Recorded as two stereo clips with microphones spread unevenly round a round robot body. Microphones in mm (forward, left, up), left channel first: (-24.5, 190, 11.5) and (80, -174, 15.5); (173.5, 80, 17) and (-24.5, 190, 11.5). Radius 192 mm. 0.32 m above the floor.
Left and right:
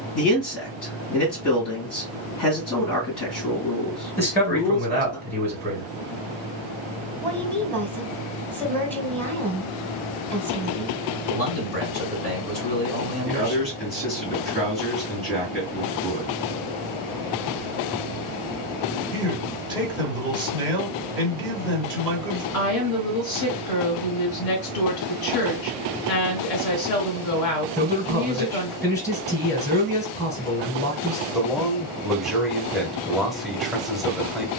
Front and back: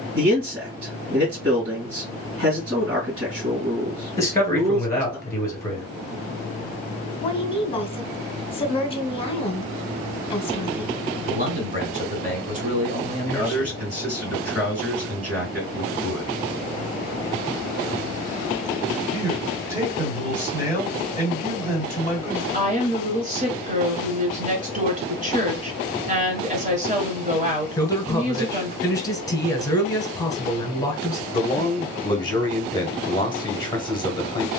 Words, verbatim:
The insect, in its buildings, has its own architectural rules. Discovery rules from without that he was afraid of. What do you mean by sub submerging the island? The London branch of the bank was really only a nursery. The others consisted of trousers and jacket with wood. Here, take them, little snail, and give them to my brother. I am the little sick girl who lives next door to the church, and as I seldom go out, Fyodor Pavlovich finished his tea as early as possible and locked his... The long, luxuriant and glossy tresses of the type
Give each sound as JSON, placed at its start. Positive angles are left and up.
{"t": 0.1, "sound": "a man speaking", "azimuth_deg": 140, "distance_m": 1.9}
{"t": 4.2, "sound": "a man speaking", "azimuth_deg": 30, "distance_m": 1.6}
{"t": 7.2, "sound": "a woman speaking", "azimuth_deg": 25, "distance_m": 1.1}
{"t": 11.3, "sound": "a man speaking", "azimuth_deg": 125, "distance_m": 1.5}
{"t": 13.2, "sound": "a man speaking", "azimuth_deg": 180, "distance_m": 2.0}
{"t": 19.1, "sound": "a man speaking", "azimuth_deg": -145, "distance_m": 1.7}
{"t": 22.5, "sound": "a woman speaking", "azimuth_deg": 120, "distance_m": 1.3}
{"t": 27.8, "sound": "a man speaking", "azimuth_deg": 30, "distance_m": 1.3}
{"t": 31.3, "sound": "a man speaking", "azimuth_deg": 15, "distance_m": 1.0}